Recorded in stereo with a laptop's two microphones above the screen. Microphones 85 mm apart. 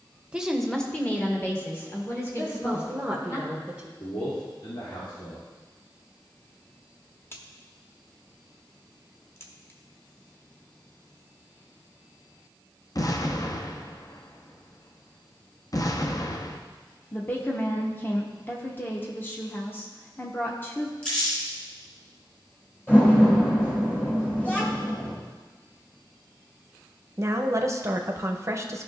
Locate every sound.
0.3 s a woman speaking: 10° right (ahead or behind), 0.6 m; by 3.4 s 40° left (ahead or behind), 2.5 m
2.4 s a woman speaking: 10° right (ahead or behind), 1.1 m
4.0 s a man speaking: 75° left (ahead or behind), 2.5 m
7.3 s a crack: 30° left (ahead or behind), 0.8 m
12.9 s an explosion: 45° left (ahead or behind), 0.7 m
17.1 s a woman speaking: 25° left (ahead or behind), 0.8 m
21.0 s crumpling: 20° left (ahead or behind), 3.5 m
22.9 s a door slam: 25° left (ahead or behind), 2 m
24.4 s a child speaking: 20° left (ahead or behind), 1.5 m
27.2 s a woman speaking: 35° right (ahead or behind), 0.7 m